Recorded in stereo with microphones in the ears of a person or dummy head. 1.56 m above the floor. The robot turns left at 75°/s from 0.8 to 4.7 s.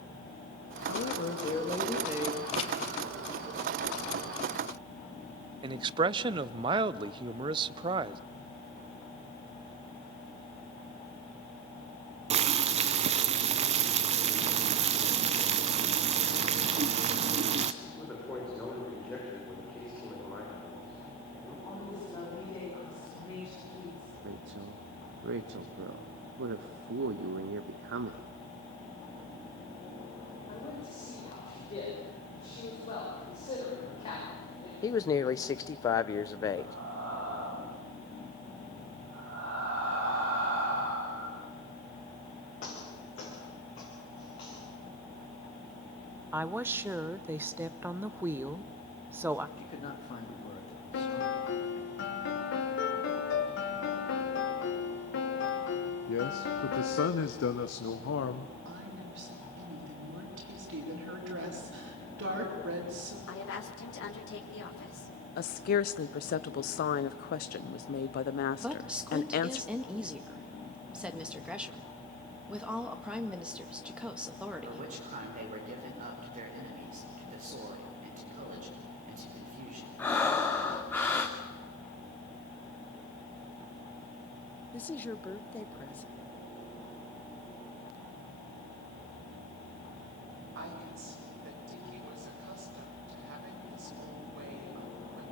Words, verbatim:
However, dear Lady A. An expression of mildly humorous surprise. Rachel, bro, what a fool you and you're becoming. I went to see how she did. She was well considered a cat. He was nearly sixty-five years of age. I was sure they stepped on the wheel, so I you could not find a word. Yes, but the sun has done us no harm. I never saw anything more tasty than her dress. Dark red. I have asked him to undertake the office. A scarcely perceptible sign of question was made by the master. But squint is an easier, said Mister Gresham. With all a Prime Minister's jocose authority. At which time they were given up to their enemies, to disorder, and to pillage, and to confusion. This is your birthday present. I can see that Dickie was accustomed to having his own way of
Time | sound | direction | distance
0.9 | a woman speaking | 75° left | 2.5 m
2.5 | writing | 40° left (ahead or behind) | 4 m
5.6 | a man speaking | 30° right (ahead or behind) | 0.8 m
12.3 | boiling | 35° right (ahead or behind) | 0.6 m
17.8 | a man speaking | 10° left (ahead or behind) | 7 m
21.6 | a woman speaking | 30° left (ahead or behind) | 10 m
24.2 | a woman speaking | 70° right (ahead or behind) | 1.2 m
30.5 | a man speaking | 35° left (ahead or behind) | 7.5 m
34.8 | a man speaking | 25° left (ahead or behind) | 0.5 m
36.6 | breathing | 60° right (ahead or behind) | 8 m
42.6 | footsteps | 45° left (ahead or behind) | 8 m
46.3 | a woman speaking | 15° right (ahead or behind) | 0.7 m
49.6 | a man speaking | 40° left (ahead or behind) | 3.5 m
50.9 | a piano | 75° left (ahead or behind) | 3 m
56.1 | a man speaking | 80° left | 1.2 m
58.6 | a woman speaking | 90° right | 5 m
63.3 | a woman speaking | 80° left | 3.5 m
65.4 | a woman speaking | 55° left (ahead or behind) | 0.9 m
68.6 | a woman speaking | 10° right (ahead or behind) | 1.6 m
74.6 | a man speaking | 40° right (ahead or behind) | 5 m
80.0 | breathing | 15° left (ahead or behind) | 2.5 m
84.7 | a woman speaking | 10° left (ahead or behind) | 0.9 m
90.5 | a woman speaking | 60° right (ahead or behind) | 6.5 m